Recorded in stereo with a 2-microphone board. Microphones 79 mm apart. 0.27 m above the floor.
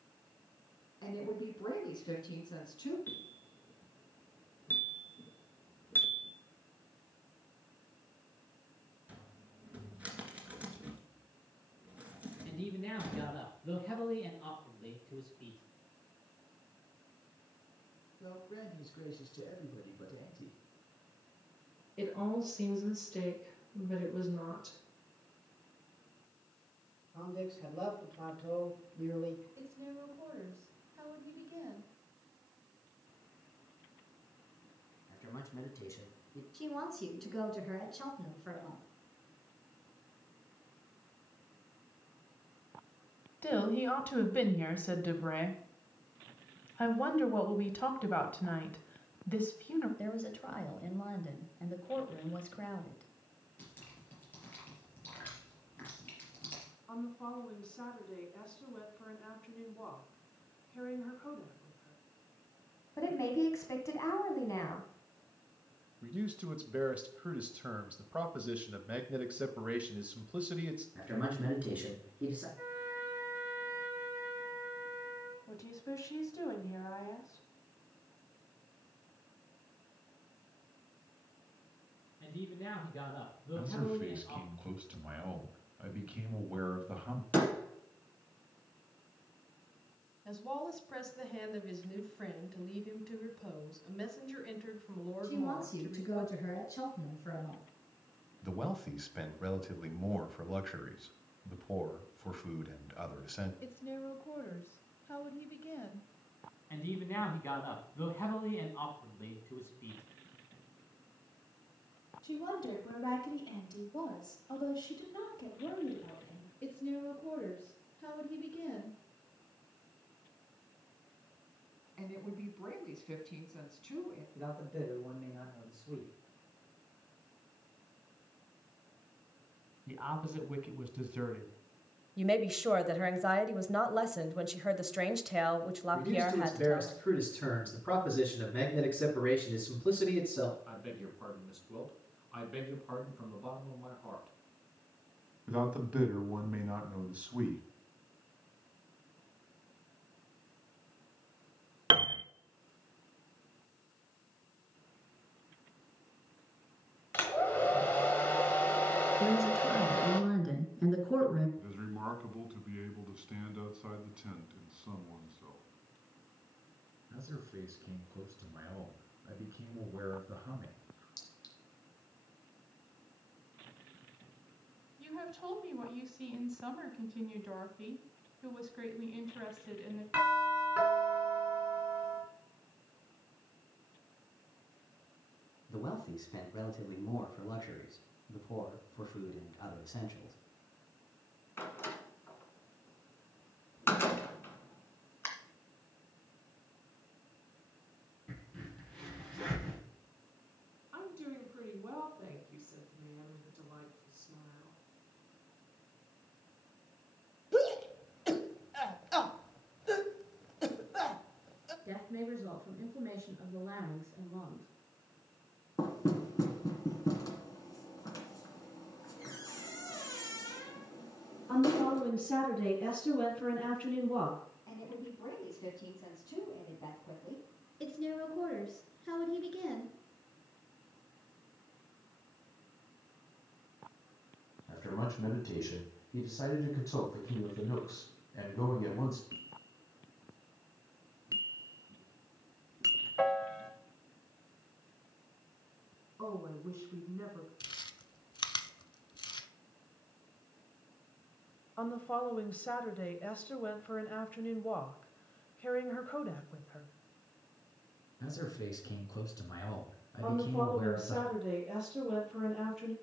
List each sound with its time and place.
1.0 s a woman speaking: 70° left (ahead or behind), 3 m
3.1 s a bell: 25° left (ahead or behind), 1.8 m
9.1 s a cupboard door: 20° right (ahead or behind), 1.9 m
12.4 s a man speaking: 5° left (ahead or behind), 6.5 m
18.2 s a man speaking: 65° left (ahead or behind), 3.5 m
22.0 s a woman speaking: 5° left (ahead or behind), 6 m
27.1 s a man speaking: 5° right (ahead or behind), 7 m
29.6 s a woman speaking: 40° right (ahead or behind), 2 m
35.1 s a man speaking: 40° left (ahead or behind), 2.5 m
36.5 s a woman speaking: 5° left (ahead or behind), 3.5 m
43.4 s a woman speaking: 20° left (ahead or behind), 1.6 m
50.0 s a woman speaking: 20° left (ahead or behind), 1.7 m
53.6 s dripping: 25° left (ahead or behind), 4 m
56.9 s a woman speaking: 10° left (ahead or behind), 2.5 m
63.0 s a woman speaking: 40° left (ahead or behind), 1.9 m
66.0 s a man speaking: 20° right (ahead or behind), 1.0 m
71.0 s a man speaking: 15° right (ahead or behind), 3.5 m
72.6 s a trumpet: 15° right (ahead or behind), 4.5 m
75.5 s a woman speaking: 45° left (ahead or behind), 1.6 m
82.2 s a man speaking: 45° left (ahead or behind), 3.5 m
83.5 s a man speaking: 15° right (ahead or behind), 1.9 m
87.3 s a door slam: 20° left (ahead or behind), 4.5 m
90.2 s a woman speaking: 5° left (ahead or behind), 2 m
95.2 s a woman speaking: 45° left (ahead or behind), 4 m
98.4 s a man speaking: centre (ahead or behind), 1.4 m
103.6 s a woman speaking: 30° left (ahead or behind), 1.3 m
106.7 s a man speaking: 30° left (ahead or behind), 2 m
112.2 s a woman speaking: 65° left (ahead or behind), 5 m
116.6 s a woman speaking: 20° left (ahead or behind), 5 m
122.0 s a woman speaking: 5° left (ahead or behind), 2 m
124.3 s a man speaking: 5° right (ahead or behind), 5 m
129.9 s a man speaking: 15° right (ahead or behind), 1.9 m
132.2 s a woman speaking: 5° right (ahead or behind), 1.0 m
135.9 s a man speaking: 20° left (ahead or behind), 3 m
140.7 s a man speaking: 5° right (ahead or behind), 2.5 m
145.5 s a man speaking: 15° right (ahead or behind), 2.0 m
151.9 s a piano: 85° right, 0.7 m
157.1 s a hair dryer: 25° left (ahead or behind), 1.3 m
159.2 s a woman speaking: centre (ahead or behind), 3 m
161.6 s a man speaking: 10° right (ahead or behind), 1.9 m
167.1 s a man speaking: 35° right (ahead or behind), 4 m
171.2 s a clink: 60° left (ahead or behind), 2.5 m
175.0 s a woman speaking: 5° right (ahead or behind), 2 m
180.1 s a doorbell: 20° right (ahead or behind), 4 m
185.7 s a man speaking: 60° left (ahead or behind), 2 m
191.6 s a door slam: 30° left (ahead or behind), 1.7 m
198.3 s a crack: 10° left (ahead or behind), 5 m
200.9 s a woman speaking: 25° right (ahead or behind), 3 m
207.5 s a shout: centre (ahead or behind), 1.1 m
211.8 s a woman speaking: 35° right (ahead or behind), 4.5 m
215.8 s knocking: 50° left (ahead or behind), 2.5 m
221.5 s a woman speaking: 15° left (ahead or behind), 7 m
224.7 s a woman speaking: 50° left (ahead or behind), 3 m
227.8 s a woman speaking: 10° left (ahead or behind), 3.5 m
234.7 s a man speaking: 45° left (ahead or behind), 2.5 m
239.3 s a bell: 50° right (ahead or behind), 0.8 m
243.2 s a piano: 5° left (ahead or behind), 0.8 m
246.2 s a woman speaking: 35° right (ahead or behind), 4 m
247.6 s chewing: 85° left, 0.5 m
251.8 s a woman speaking: 20° left (ahead or behind), 1.1 m
258.2 s a man speaking: 50° left (ahead or behind), 3 m
260.2 s a woman speaking: 10° right (ahead or behind), 5.5 m